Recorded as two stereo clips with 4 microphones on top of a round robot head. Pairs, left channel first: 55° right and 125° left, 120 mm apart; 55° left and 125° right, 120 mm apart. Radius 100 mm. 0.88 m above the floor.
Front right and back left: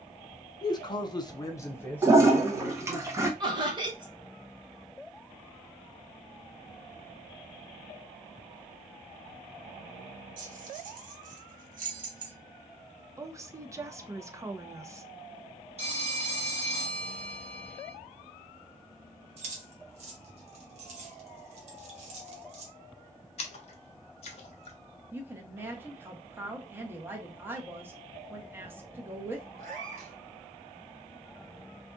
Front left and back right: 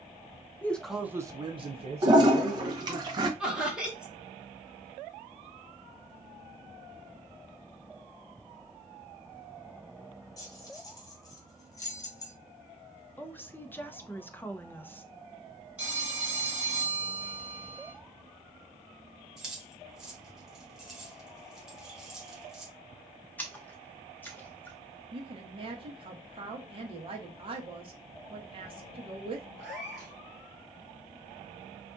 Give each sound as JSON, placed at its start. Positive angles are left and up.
{"t": 0.6, "sound": "a man speaking", "azimuth_deg": -15, "distance_m": 0.7}
{"t": 2.0, "sound": "a toilet flushing", "azimuth_deg": -175, "distance_m": 0.8}
{"t": 3.4, "sound": "laughter", "azimuth_deg": 155, "distance_m": 1.3}
{"t": 10.4, "sound": "keys jangling", "azimuth_deg": 120, "distance_m": 0.7}
{"t": 13.2, "sound": "a woman speaking", "azimuth_deg": 110, "distance_m": 0.6}
{"t": 15.8, "sound": "a phone ringing", "azimuth_deg": 160, "distance_m": 1.6}
{"t": 19.4, "sound": "keys jangling", "azimuth_deg": 150, "distance_m": 1.0}
{"t": 23.4, "sound": "a splash", "azimuth_deg": -20, "distance_m": 0.6}
{"t": 25.1, "sound": "a woman speaking", "azimuth_deg": -165, "distance_m": 0.9}
{"t": 29.6, "sound": "a cat meowing", "azimuth_deg": 150, "distance_m": 1.6}